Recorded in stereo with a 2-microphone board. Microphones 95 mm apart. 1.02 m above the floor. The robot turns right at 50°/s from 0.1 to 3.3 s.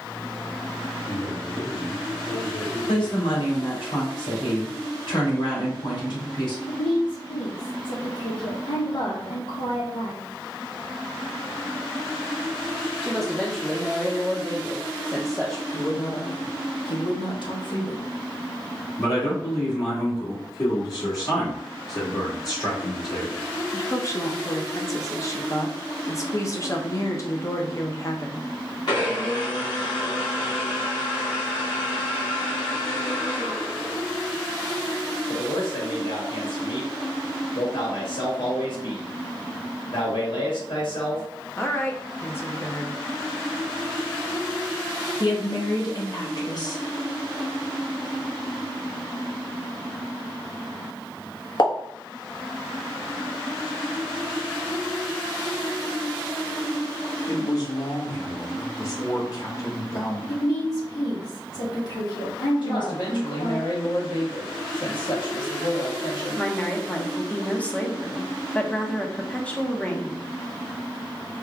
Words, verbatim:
Place the money in that trunk, said he, turning round and pointing to the piece. Please, please, said the tailor, and love and quiet life. She must eventually marry Lord Vindle, and such would not. He would not talk freely. But I don't believe my uncle killed Sir Simon, said Vernon, striking the table. He poked she won't pull the princess, as she thought, and squeezed herself nearer to the door to hear what happened. Dolores, I may not answer me. Wilt thou thyself always be? Thou waylayest thyself? All right, answered Bernard. He had married an actress. It was long, however, before Captain Bounty. He means peace, said Petruchio, and you must eventually marry Lord Vindle, since such was the royal friendship. My married life will be no slavery, but rather a perpetual reign.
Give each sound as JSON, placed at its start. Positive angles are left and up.
{"t": 1.1, "sound": "a man speaking", "azimuth_deg": 10, "distance_m": 2.0}
{"t": 2.9, "sound": "a woman speaking", "side_deg": 80, "distance_m": 2.5}
{"t": 6.7, "sound": "a woman speaking", "side_deg": 70, "distance_m": 1.0}
{"t": 13.0, "sound": "a woman speaking", "side_deg": 0, "distance_m": 0.6}
{"t": 15.7, "sound": "a man speaking", "side_deg": 65, "distance_m": 1.2}
{"t": 19.0, "sound": "a man speaking", "side_deg": 45, "distance_m": 2.0}
{"t": 23.7, "sound": "a woman speaking", "side_deg": 35, "distance_m": 0.7}
{"t": 28.9, "sound": "a blender", "side_deg": 50, "distance_m": 2.0}
{"t": 35.3, "sound": "a man speaking", "side_deg": 60, "distance_m": 2.5}
{"t": 41.6, "sound": "a woman speaking", "side_deg": 25, "distance_m": 0.6}
{"t": 45.2, "sound": "a woman speaking", "side_deg": 50, "distance_m": 1.4}
{"t": 51.6, "sound": "a pop", "side_deg": 55, "distance_m": 1.2}
{"t": 57.3, "sound": "a man speaking", "side_deg": 45, "distance_m": 1.4}
{"t": 60.3, "sound": "a woman speaking", "side_deg": 45, "distance_m": 2.0}
{"t": 62.6, "sound": "a woman speaking", "side_deg": 65, "distance_m": 1.1}
{"t": 66.4, "sound": "a woman speaking", "side_deg": 15, "distance_m": 0.9}